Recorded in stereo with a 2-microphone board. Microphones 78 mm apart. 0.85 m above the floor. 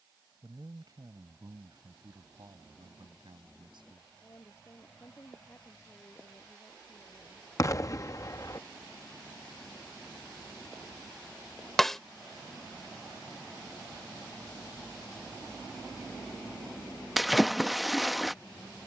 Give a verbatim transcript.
The main cannon boomed from Cedar Falls and went down the high street. I understand, but something has happened, Harry, and what you won't see now.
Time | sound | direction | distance
0.4 | a man speaking | 50° right (ahead or behind) | ?
4.2 | a woman speaking | 35° left (ahead or behind) | ?
7.6 | an explosion | 40° left (ahead or behind) | ?
11.8 | a snare drum | 5° left (ahead or behind) | ?
17.2 | a splash | centre (ahead or behind) | ?